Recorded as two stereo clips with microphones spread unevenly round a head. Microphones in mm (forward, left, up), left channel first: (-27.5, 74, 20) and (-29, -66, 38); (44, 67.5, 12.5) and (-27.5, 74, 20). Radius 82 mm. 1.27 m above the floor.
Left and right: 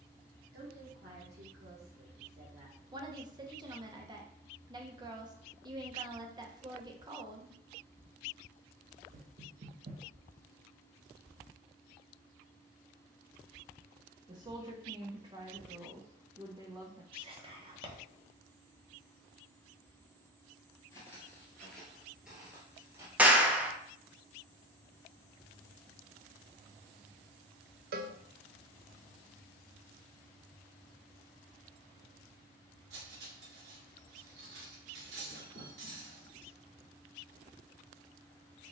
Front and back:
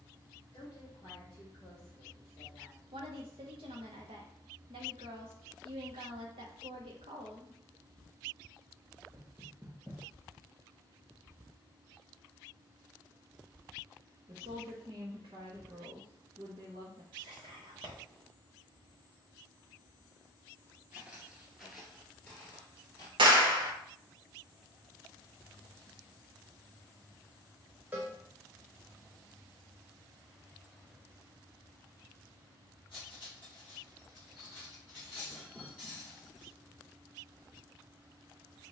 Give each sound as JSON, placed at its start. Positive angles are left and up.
{"t": 0.5, "sound": "a woman speaking", "azimuth_deg": -65, "distance_m": 1.3}
{"t": 2.9, "sound": "a woman speaking", "azimuth_deg": -150, "distance_m": 1.0}
{"t": 9.1, "sound": "knocking", "azimuth_deg": -115, "distance_m": 1.1}
{"t": 14.3, "sound": "a woman speaking", "azimuth_deg": -150, "distance_m": 0.9}
{"t": 17.1, "sound": "whispering", "azimuth_deg": -145, "distance_m": 1.4}
{"t": 20.9, "sound": "footsteps", "azimuth_deg": 155, "distance_m": 1.3}
{"t": 23.2, "sound": "a clap", "azimuth_deg": -170, "distance_m": 0.9}
{"t": 27.9, "sound": "a cowbell", "azimuth_deg": -105, "distance_m": 0.6}
{"t": 32.9, "sound": "cutlery clinking", "azimuth_deg": -90, "distance_m": 2.5}